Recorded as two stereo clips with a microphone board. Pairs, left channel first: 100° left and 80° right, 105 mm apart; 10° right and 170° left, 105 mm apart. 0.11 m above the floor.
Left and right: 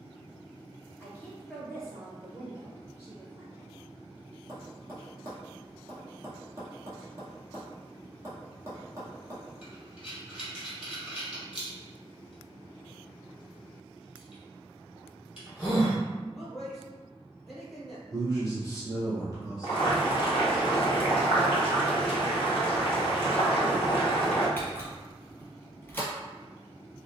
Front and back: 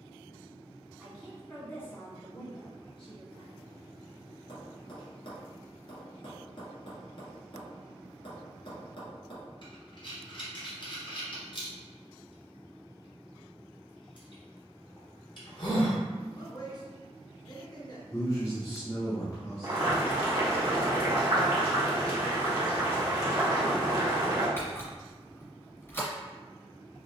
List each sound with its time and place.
1.0 s a woman speaking: 120° left, 1.8 m; by 3.7 s 10° right, 3.5 m
4.5 s tapping: 25° right, 1.8 m
9.6 s breathing: straight ahead, 2.0 m
16.3 s a man speaking: 10° left, 1.5 m
18.1 s a man speaking: 55° right, 1.4 m
19.6 s boiling: 120° left, 2.0 m
24.6 s a camera shutter: 40° left, 1.9 m